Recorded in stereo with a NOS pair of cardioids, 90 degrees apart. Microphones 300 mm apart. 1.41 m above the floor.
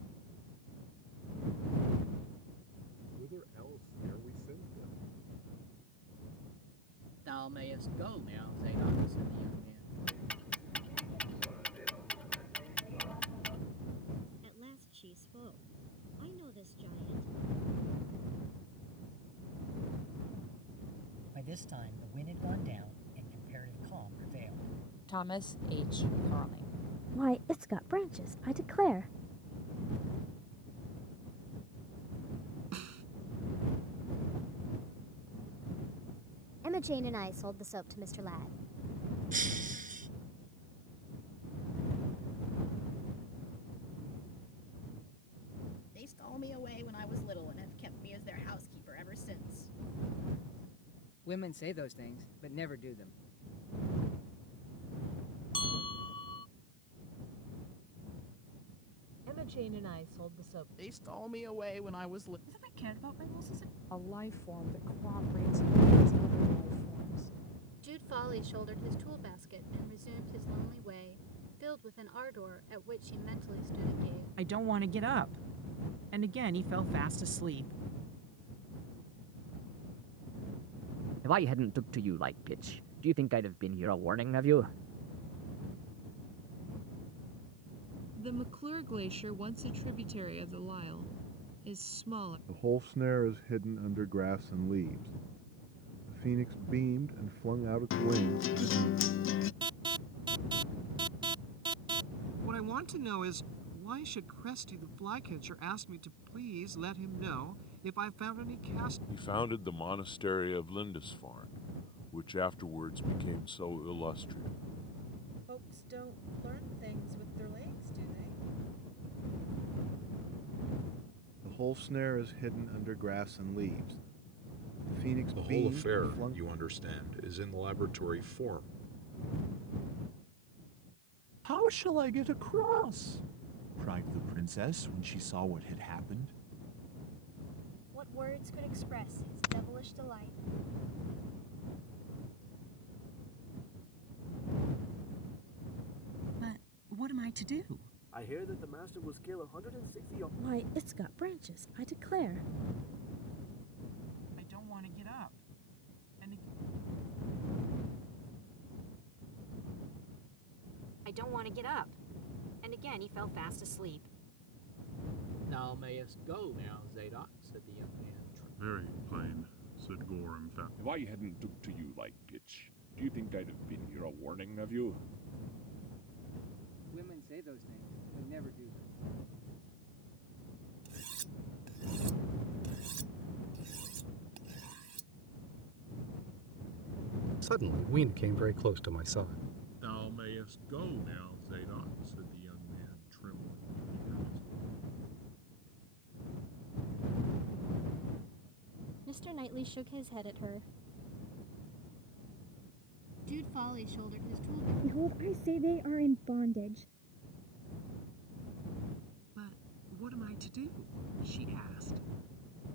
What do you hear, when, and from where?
3.2 s a man speaking: 40° right
7.2 s a man speaking: 45° right
10.1 s ticking: 5° left
14.4 s a woman speaking: 20° right
21.3 s a man speaking: 25° right
25.1 s a woman speaking: 15° left
27.1 s a woman speaking: 5° right
32.7 s a snare drum: 65° right
36.6 s a woman speaking: 10° right
39.3 s breaking glass: 25° right
46.0 s a man speaking: 30° left
51.3 s a man speaking: 40° left
55.5 s a bell: 15° left
59.3 s a woman speaking: 60° right
60.8 s a man speaking: straight ahead
62.5 s a woman speaking: 50° right
63.9 s a woman speaking: 10° left
67.8 s a woman speaking: 50° right
74.4 s a woman speaking: 40° right
81.2 s a man speaking: 55° right
88.2 s a woman speaking: 20° right
92.5 s a man speaking: 35° right
97.9 s a guitar: 45° left
99.6 s an alarm: 15° right
102.4 s a man speaking: 60° right
109.1 s a man speaking: 15° left
115.5 s a woman speaking: 35° right
121.4 s a man speaking: 35° right
125.3 s a man speaking: 45° right
131.4 s a man speaking: 50° right
137.9 s a woman speaking: 70° right
139.4 s snoring: 70° left
146.4 s a woman speaking: 35° right
148.1 s a man speaking: 5° left
150.4 s a woman speaking: 35° right
154.4 s a woman speaking: 50° right
161.1 s a woman speaking: 70° right
165.5 s a man speaking: 65° right
168.6 s a man speaking: 65° right
170.8 s a man speaking: 30° right
176.9 s a man speaking: 40° right
180.8 s cutlery clinking: 65° right
187.4 s a man speaking: 50° right
189.8 s a man speaking: 60° right
199.1 s a woman speaking: 15° right
203.3 s a woman speaking: 25° right
204.8 s a woman speaking: 20° right
209.3 s a woman speaking: 60° right